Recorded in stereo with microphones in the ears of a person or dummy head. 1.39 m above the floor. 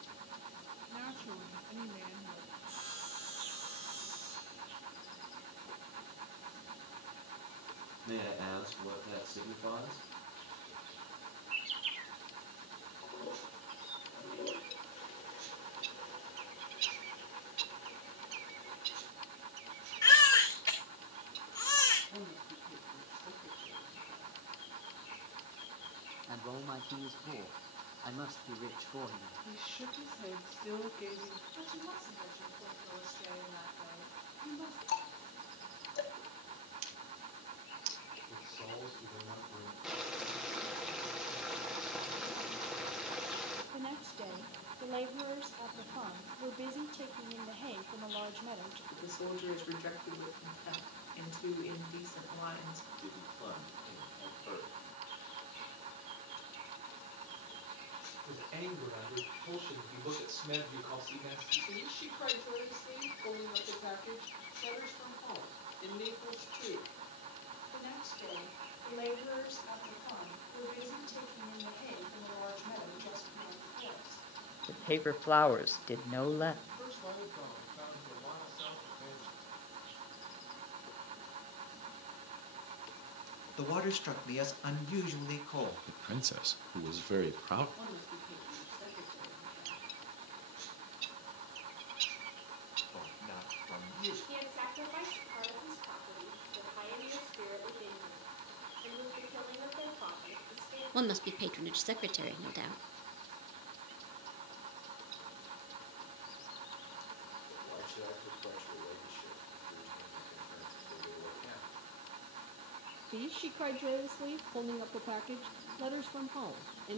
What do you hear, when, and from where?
0.9 s a woman speaking: 40° right (ahead or behind), 1.2 m
2.5 s sawing: 25° right (ahead or behind), 2.5 m
8.1 s a man speaking: 65° right (ahead or behind), 2.5 m
11.5 s a bird: 40° right (ahead or behind), 1.1 m
13.0 s a toilet flushing: 40° left (ahead or behind), 1.7 m
20.0 s a baby crying: 25° left (ahead or behind), 2.5 m
22.1 s a woman speaking: 15° right (ahead or behind), 8 m
26.3 s a man speaking: 15° right (ahead or behind), 1.0 m
29.4 s a woman speaking: centre (ahead or behind), 2 m
31.6 s a woman speaking: 20° right (ahead or behind), 4 m
34.9 s ticking: 70° left (ahead or behind), 2 m
36.8 s scissors: 70° right (ahead or behind), 2 m
38.3 s a man speaking: 5° right (ahead or behind), 4.5 m
39.8 s boiling: centre (ahead or behind), 1.7 m
43.7 s a woman speaking: 25° right (ahead or behind), 1.0 m
48.9 s a woman speaking: 85° left, 4 m
53.0 s a man speaking: 25° left (ahead or behind), 6.5 m
58.3 s a man speaking: 45° right (ahead or behind), 6 m
61.7 s a woman speaking: 35° left (ahead or behind), 5 m
67.7 s a woman speaking: 55° left (ahead or behind), 5.5 m
74.7 s a woman speaking: 10° left (ahead or behind), 0.5 m
76.7 s a man speaking: 5° right (ahead or behind), 8 m
83.6 s a man speaking: 70° left (ahead or behind), 2 m
85.9 s a man speaking: 60° right (ahead or behind), 0.8 m
87.8 s a woman speaking: 15° right (ahead or behind), 3.5 m
92.9 s a man speaking: 40° left (ahead or behind), 2 m
94.3 s a woman speaking: 40° right (ahead or behind), 3.5 m
100.9 s a woman speaking: 50° right (ahead or behind), 0.7 m
107.5 s a man speaking: 85° left, 4.5 m
113.1 s a woman speaking: 25° right (ahead or behind), 0.6 m